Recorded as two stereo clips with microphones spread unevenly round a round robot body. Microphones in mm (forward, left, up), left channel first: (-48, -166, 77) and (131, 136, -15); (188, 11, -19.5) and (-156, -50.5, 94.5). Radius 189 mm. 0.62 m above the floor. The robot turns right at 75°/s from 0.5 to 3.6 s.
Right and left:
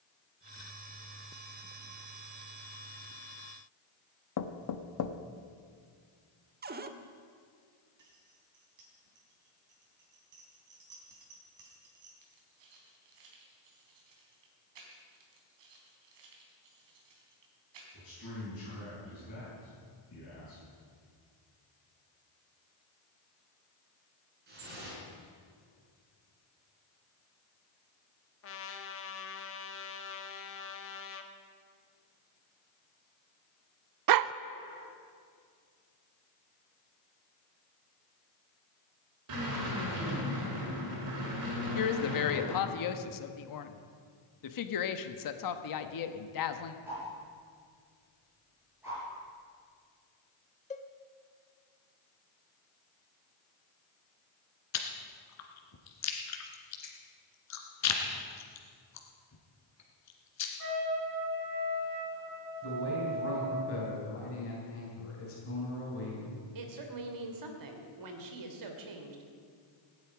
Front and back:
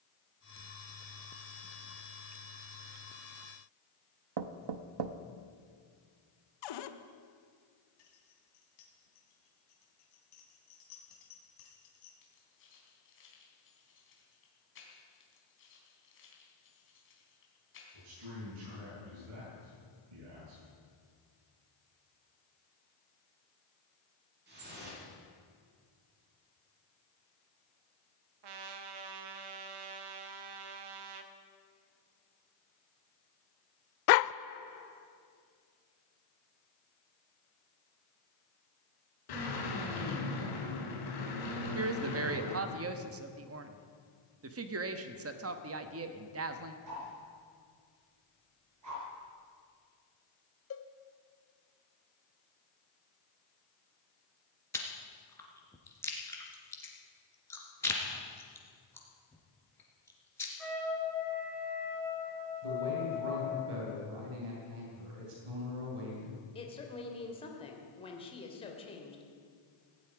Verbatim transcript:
What strange craft is that? He asked. Here is the very apotheosis of the ornament. The figuration sets off the idea in dazzling... The wave brought her boat riding at anchor its owner awaiting. It certainly means something when she is so changed.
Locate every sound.
4.4 s knocking: 165° right, 0.9 m
6.6 s a cupboard door: 5° right, 1.0 m
8.0 s keys jangling: 20° left, 3.5 m
12.2 s keys jangling: 70° left, 3 m
17.9 s a man speaking: 175° left, 8.5 m
24.5 s dripping: 125° left, 4 m
28.4 s a trumpet: straight behind, 1.2 m
34.1 s a dog barking: 15° left, 0.5 m
39.3 s a drill: 30° left, 6.5 m
41.8 s a woman speaking: 115° right, 1.2 m
46.9 s a whoosh: 145° left, 5 m
50.7 s a cowbell: 50° right, 1.0 m
54.7 s chewing: 75° right, 2 m
60.6 s a trumpet: 100° left, 5 m
62.6 s a man speaking: straight behind, 4 m
66.5 s a woman speaking: 80° left, 2.5 m